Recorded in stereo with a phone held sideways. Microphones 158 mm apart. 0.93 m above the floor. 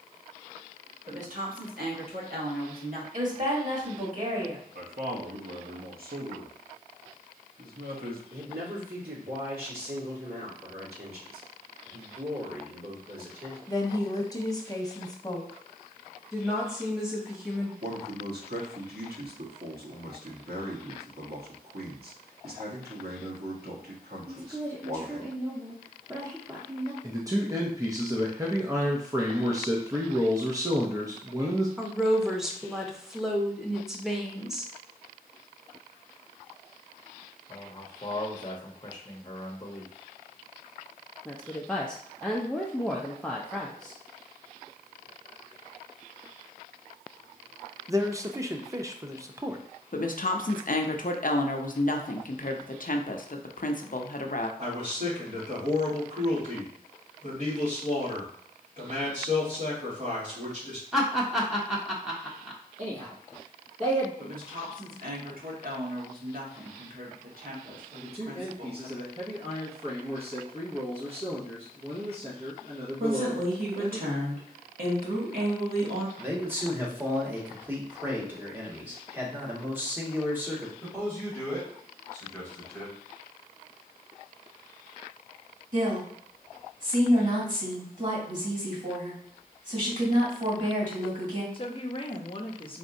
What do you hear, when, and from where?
1.1 s a woman speaking: 45° right (ahead or behind), 1.3 m; by 3.0 s 65° right (ahead or behind), 2 m
3.1 s a woman speaking: 55° right (ahead or behind), 1.9 m
4.8 s a man speaking: 70° right (ahead or behind), 1.0 m
8.3 s a man speaking: 80° right, 2 m
13.7 s a woman speaking: 25° left (ahead or behind), 0.8 m
16.3 s a woman speaking: 5° right (ahead or behind), 1.8 m
17.8 s a man speaking: 80° right, 1.4 m
24.3 s a woman speaking: 20° right (ahead or behind), 0.8 m
27.0 s a man speaking: 20° right (ahead or behind), 0.6 m
31.8 s a woman speaking: 5° right (ahead or behind), 0.8 m
37.5 s a man speaking: 25° left (ahead or behind), 0.9 m
41.2 s a woman speaking: 5° left (ahead or behind), 0.5 m
47.9 s a man speaking: 20° right (ahead or behind), 0.5 m
49.9 s a woman speaking: 60° left (ahead or behind), 0.6 m
54.6 s a man speaking: 50° right (ahead or behind), 2.5 m
60.9 s laughter: centre (ahead or behind), 1.0 m
62.8 s a man speaking: 50° right (ahead or behind), 1.9 m
64.2 s a woman speaking: 65° right (ahead or behind), 1.6 m
67.9 s a man speaking: 40° right (ahead or behind), 1.3 m
73.0 s a woman speaking: 65° right (ahead or behind), 1.9 m
76.2 s a man speaking: 15° right (ahead or behind), 1.4 m
80.8 s a man speaking: 15° right (ahead or behind), 2 m
85.7 s a woman speaking: 55° right (ahead or behind), 2.5 m
91.5 s a woman speaking: 35° left (ahead or behind), 0.7 m